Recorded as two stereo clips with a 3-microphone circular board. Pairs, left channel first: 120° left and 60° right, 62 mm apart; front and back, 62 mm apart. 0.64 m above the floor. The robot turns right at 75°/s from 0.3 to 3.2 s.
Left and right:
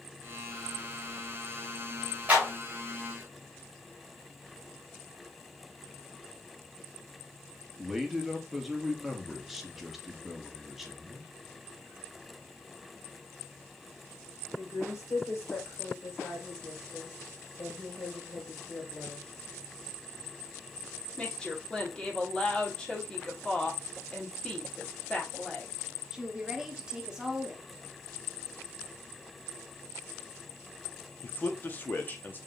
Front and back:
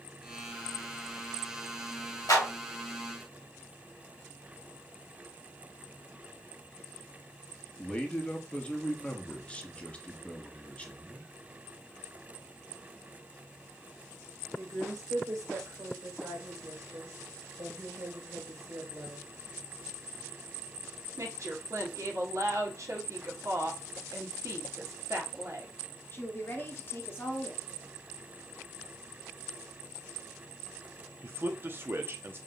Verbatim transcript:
Laid it up as a remembrance, suggested Bella. The groom stood respectfully beside his mistress, and he handed her the steel blow. Mixture Flint gave a loud, choky guffaw and seized his fat leg. She will be ready to take us all in. He flipped the switch and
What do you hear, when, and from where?
2.3 s a clap: 5° left, 1.9 m; by 2.5 s 20° left, 1.9 m
7.8 s a man speaking: 20° left, 0.9 m
14.6 s a woman speaking: 160° left, 1.9 m
21.2 s a woman speaking: 165° right, 1.4 m
26.1 s a woman speaking: 15° left, 1.0 m
31.2 s a man speaking: 160° left, 0.8 m